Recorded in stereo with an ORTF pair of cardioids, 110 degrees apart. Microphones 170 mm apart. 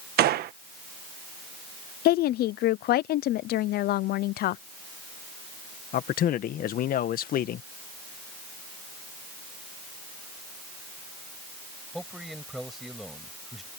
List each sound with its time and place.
0.2 s a gunshot: 65° right
2.0 s a woman speaking: 65° left
5.9 s a man speaking: 60° left
11.9 s a man speaking: straight ahead